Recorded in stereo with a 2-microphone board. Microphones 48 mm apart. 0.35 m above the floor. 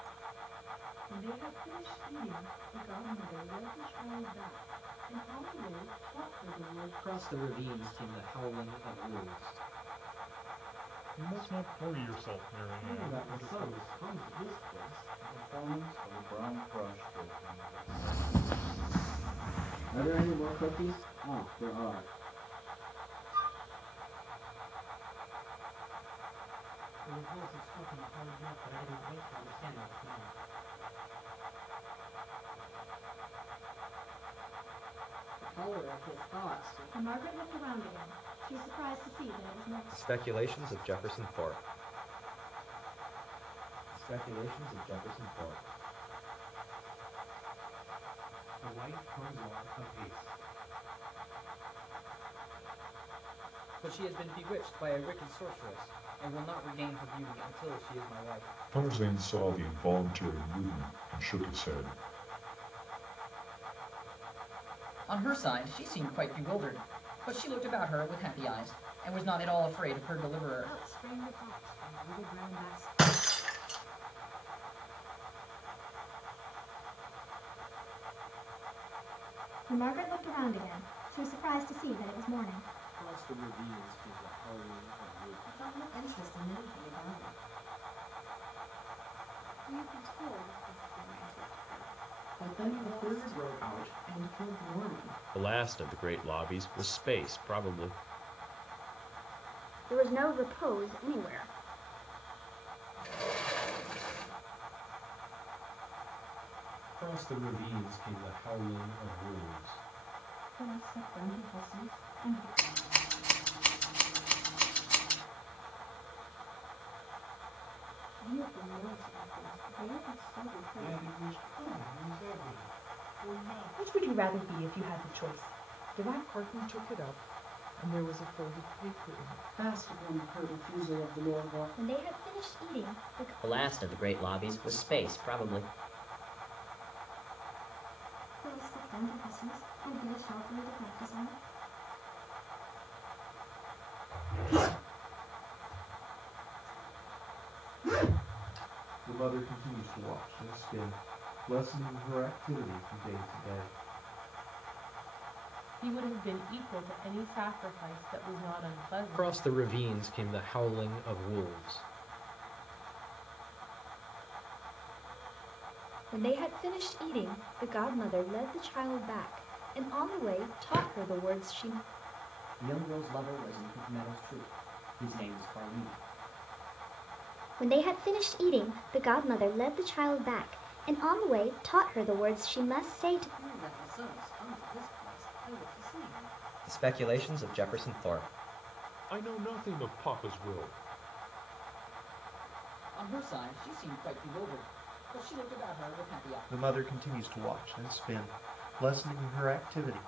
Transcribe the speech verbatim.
When they had finished eating, the godmother led the child back, and on the way taught her the word. Across the ravines came the howling of wolves. You must not hurry yourself, Marianne. That the foes come to this place. The performance of the brown thrush filled him with excitement. Are there any more cookies? Ah, there are. Well, your horse has struck him hard enough that I didn't wait to understand what it meant. The color of his thoughts. When Margaret looked around again, she was surprised to see that it was more... Speculations of Jefferson Thorpe. Speculations of Jefferson Thorpe. The wife comes on apace. But she has been bewitched by a wicked sorceress, and will not regain her beauty until she is my wife. Tarzan saw the involuntary movement and shook his head. On her side, she seemed quite bewildered, but she looked about her with happy eyes, and was not at all afraid of her deliverer. Out sprang the fox from the little brown basket. When Margaret looked around again, she was surprised to see that it was morning. Across the ravines came the howling of wolves. I found no interest in anything about it. We have been told this is romantic here. But then a third rode out and killed one. The last of the great lobbies was space, probably. There was no repose anywhere. Across the ravines came the howling of wolves. Beautiful noise actors, very excited. And it was calm as ever. For now. Which would you rather be if you had the choice? Then I partly took it up, and there was a folded paper in it. Fast upon the curt refusal of the Lord Walk. When they had finished eating, the... the last of the great lobbies was space, probably. Phyllis stepped down to Hussey's and get a shelf for me to practice on. The mother continues to watch and skim, lessening her activity from day to day. He would have been equal to any sacrifice that was not unpleasant. Across the ravines came the howling of wolves. When they had finished eating, the godmother led the child back, and on the way taught her the words she... The young girl's lover was in Pink Meadows troop. His name was Carlini. When they had finished eating, the godmother led the child back, and on the way taught her the words she must say to... Hearing that my son has come to this place, I went to see him. The Speculations of Jefferson Thorpe. I know nothing of Papa's will. On her side, she seemed quite bewildered, but she looked about her with happy eyes. The mother continues to watch and spin, lessening her activity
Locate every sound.
1.1 s a woman speaking: 5° right (ahead or behind), 5.5 m
7.0 s a man speaking: 40° right (ahead or behind), 3.5 m
11.2 s a man speaking: 25° left (ahead or behind), 1.4 m
12.8 s a man speaking: 65° right (ahead or behind), 2.5 m
15.2 s a man speaking: 30° right (ahead or behind), 1.9 m
17.9 s footsteps: 55° left (ahead or behind), 0.7 m; by 20.9 s 5° left (ahead or behind), 2.5 m
19.9 s a man speaking: 70° left (ahead or behind), 3 m
23.3 s a flute: 85° right, 0.6 m
27.1 s a man speaking: 20° right (ahead or behind), 7.5 m
28.6 s a man speaking: 40° right (ahead or behind), 8.5 m
35.4 s a woman speaking: 35° left (ahead or behind), 3.5 m
36.9 s a woman speaking: 65° right (ahead or behind), 4 m
39.9 s a man speaking: 15° left (ahead or behind), 1.0 m
43.9 s a man speaking: 30° right (ahead or behind), 7 m
48.6 s a man speaking: 30° right (ahead or behind), 4 m
53.8 s a man speaking: 10° right (ahead or behind), 1.1 m
58.7 s a man speaking: centre (ahead or behind), 2.0 m
65.1 s a man speaking: 20° left (ahead or behind), 2 m
70.6 s a woman speaking: 65° left (ahead or behind), 3.5 m
73.0 s breaking glass: 15° right (ahead or behind), 2 m
79.7 s a woman speaking: 65° left (ahead or behind), 3 m
83.0 s a man speaking: 75° right (ahead or behind), 4.5 m
85.5 s a woman speaking: 70° left (ahead or behind), 4 m
89.7 s a woman speaking: 20° left (ahead or behind), 5.5 m
92.4 s a woman speaking: 25° left (ahead or behind), 5 m
95.3 s a man speaking: 5° left (ahead or behind), 0.9 m
99.9 s a woman speaking: 30° right (ahead or behind), 1.1 m
103.0 s a sliding door: 20° left (ahead or behind), 1.4 m
107.0 s a man speaking: 70° right (ahead or behind), 6 m
110.6 s a woman speaking: 40° left (ahead or behind), 3 m
112.6 s scissors: 25° left (ahead or behind), 2 m
118.2 s a woman speaking: 10° left (ahead or behind), 6 m
120.8 s a man speaking: 10° right (ahead or behind), 4 m
123.8 s a woman speaking: 45° right (ahead or behind), 1.9 m
126.3 s a woman speaking: 20° left (ahead or behind), 1.1 m
129.6 s a woman speaking: 65° right (ahead or behind), 5.5 m
131.8 s a woman speaking: 10° right (ahead or behind), 1.4 m
133.4 s a man speaking: 25° left (ahead or behind), 1.7 m
138.4 s a woman speaking: 70° left (ahead or behind), 5 m
144.1 s a zipper: 10° right (ahead or behind), 8 m
149.1 s a man speaking: 60° right (ahead or behind), 3 m
155.8 s a woman speaking: 40° right (ahead or behind), 1.7 m
159.2 s a man speaking: 25° left (ahead or behind), 1.0 m
166.1 s a woman speaking: 5° right (ahead or behind), 1.5 m
170.7 s a drawer: 30° right (ahead or behind), 4 m
172.6 s a man speaking: 35° right (ahead or behind), 2.5 m
177.6 s a woman speaking: 15° right (ahead or behind), 1.0 m
183.4 s a man speaking: 10° right (ahead or behind), 5 m
186.7 s a man speaking: centre (ahead or behind), 1.5 m
189.1 s a man speaking: 20° left (ahead or behind), 1.0 m
192.9 s a man speaking: 15° right (ahead or behind), 7.5 m
196.5 s a man speaking: 35° right (ahead or behind), 1.8 m